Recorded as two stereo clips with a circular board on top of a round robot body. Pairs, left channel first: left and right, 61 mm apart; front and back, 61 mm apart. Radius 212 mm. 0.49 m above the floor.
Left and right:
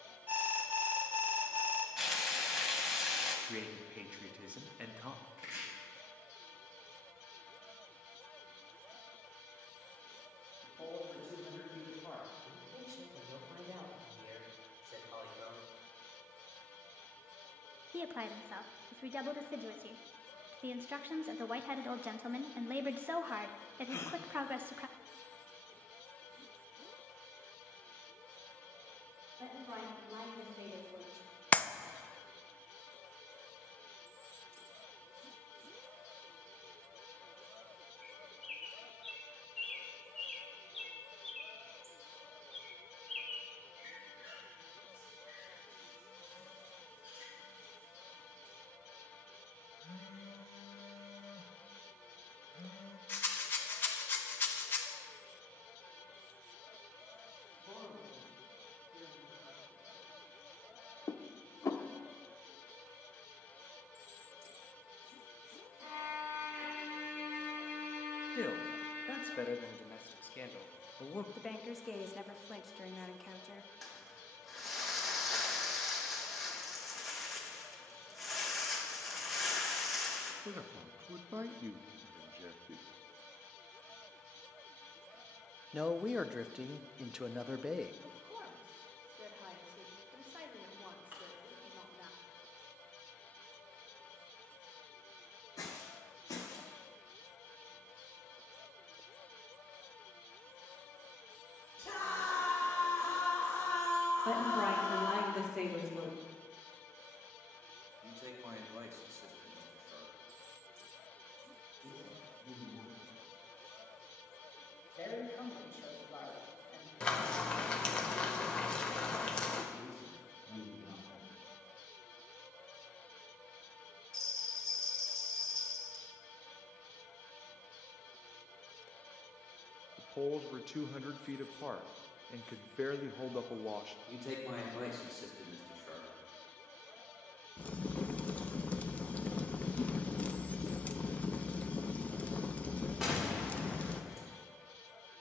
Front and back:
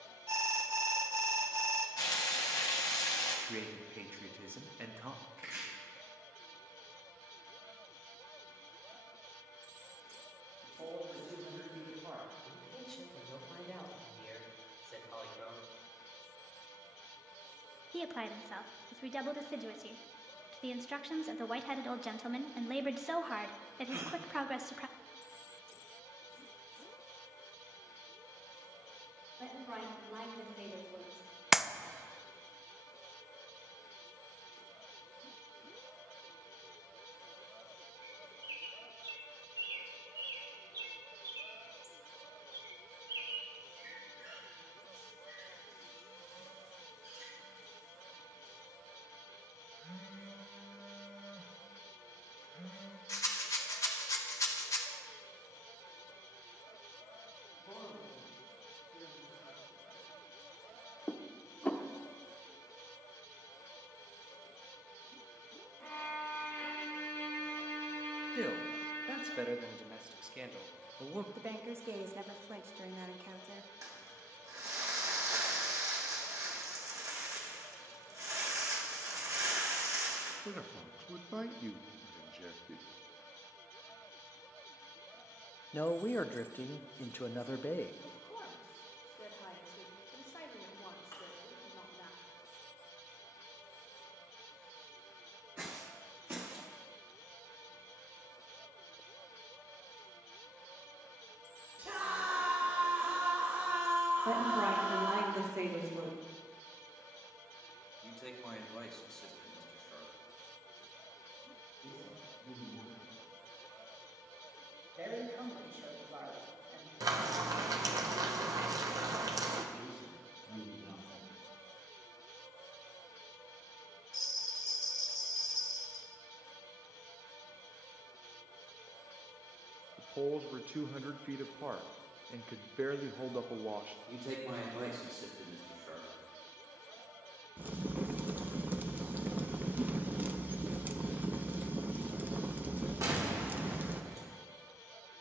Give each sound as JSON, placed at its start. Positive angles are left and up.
{"t": 0.3, "sound": "an alarm", "azimuth_deg": -145, "distance_m": 0.9}
{"t": 2.0, "sound": "frying", "azimuth_deg": -5, "distance_m": 0.8}
{"t": 3.5, "sound": "a man speaking", "azimuth_deg": -150, "distance_m": 1.1}
{"t": 5.4, "sound": "chopping", "azimuth_deg": -140, "distance_m": 3.5}
{"t": 10.6, "sound": "a man speaking", "azimuth_deg": 150, "distance_m": 3.0}
{"t": 12.4, "sound": "a man speaking", "azimuth_deg": -85, "distance_m": 2.5}
{"t": 17.9, "sound": "a woman speaking", "azimuth_deg": -100, "distance_m": 0.9}
{"t": 23.9, "sound": "a gasp", "azimuth_deg": 135, "distance_m": 0.7}
{"t": 29.4, "sound": "a woman speaking", "azimuth_deg": -115, "distance_m": 3.0}
{"t": 31.5, "sound": "a clap", "azimuth_deg": 105, "distance_m": 0.6}
{"t": 38.0, "sound": "a bird", "azimuth_deg": 175, "distance_m": 0.9}
{"t": 43.8, "sound": "a squeak", "azimuth_deg": -150, "distance_m": 4.0}
{"t": 49.8, "sound": "a phone buzzing", "azimuth_deg": 75, "distance_m": 0.6}
{"t": 53.1, "sound": "a rattle", "azimuth_deg": 35, "distance_m": 0.5}
{"t": 57.6, "sound": "a woman speaking", "azimuth_deg": -35, "distance_m": 4.5}
{"t": 61.1, "sound": "dishes clattering", "azimuth_deg": 65, "distance_m": 1.0}
{"t": 65.8, "sound": "a violin", "azimuth_deg": -40, "distance_m": 3.5}
{"t": 68.3, "sound": "a man speaking", "azimuth_deg": 115, "distance_m": 1.0}
{"t": 71.3, "sound": "a woman speaking", "azimuth_deg": 180, "distance_m": 1.0}
{"t": 73.8, "sound": "crumpling", "azimuth_deg": 180, "distance_m": 2.5}
{"t": 80.5, "sound": "a man speaking", "azimuth_deg": -100, "distance_m": 0.9}
{"t": 85.7, "sound": "a man speaking", "azimuth_deg": -20, "distance_m": 0.7}
{"t": 88.0, "sound": "a woman speaking", "azimuth_deg": -30, "distance_m": 1.8}
{"t": 91.1, "sound": "dishes clattering", "azimuth_deg": -30, "distance_m": 3.0}
{"t": 95.6, "sound": "footsteps", "azimuth_deg": 120, "distance_m": 0.6}
{"t": 101.8, "sound": "a scream", "azimuth_deg": 140, "distance_m": 2.0}
{"t": 104.2, "sound": "a woman speaking", "azimuth_deg": -165, "distance_m": 2.5}
{"t": 108.0, "sound": "a man speaking", "azimuth_deg": -80, "distance_m": 2.0}
{"t": 111.8, "sound": "a man speaking", "azimuth_deg": -30, "distance_m": 4.5}
{"t": 115.0, "sound": "a man speaking", "azimuth_deg": 145, "distance_m": 2.0}
{"t": 117.0, "sound": "frying", "azimuth_deg": 165, "distance_m": 0.7}
{"t": 119.8, "sound": "a man speaking", "azimuth_deg": -115, "distance_m": 3.0}
{"t": 124.1, "sound": "a bell", "azimuth_deg": 10, "distance_m": 0.5}
{"t": 130.0, "sound": "a man speaking", "azimuth_deg": -170, "distance_m": 0.7}
{"t": 134.1, "sound": "a man speaking", "azimuth_deg": -175, "distance_m": 1.6}
{"t": 137.6, "sound": "a crack", "azimuth_deg": 140, "distance_m": 0.7}
{"t": 143.0, "sound": "an explosion", "azimuth_deg": -170, "distance_m": 3.0}